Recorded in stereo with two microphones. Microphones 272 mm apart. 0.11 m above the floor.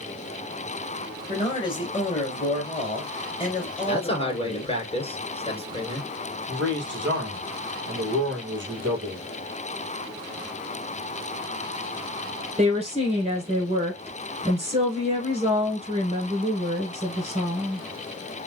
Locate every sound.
1.3 s a man speaking: 20° left (ahead or behind), 1.9 m
3.9 s a man speaking: 20° left (ahead or behind), 1.5 m
6.5 s a man speaking: 45° right (ahead or behind), 2 m
12.6 s a woman speaking: 25° right (ahead or behind), 1.3 m